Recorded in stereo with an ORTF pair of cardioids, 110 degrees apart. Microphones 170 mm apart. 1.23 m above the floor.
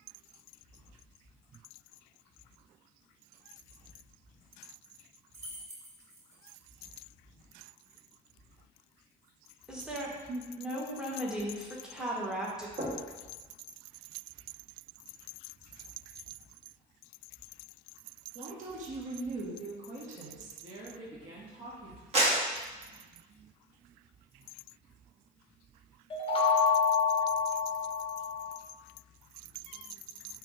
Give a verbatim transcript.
Is there no remedy for cataract? Why don't you renew your acquaintance? There they began talking.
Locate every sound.
5.3 s keys jangling: 15° right, 1.4 m
9.7 s a woman speaking: 5° right, 1.1 m
12.8 s knocking: 50° right, 2 m
18.4 s a woman speaking: 50° right, 0.9 m
20.6 s a woman speaking: 30° right, 1.4 m
22.1 s a clap: 35° right, 1.3 m
26.1 s a chime: 35° left, 0.6 m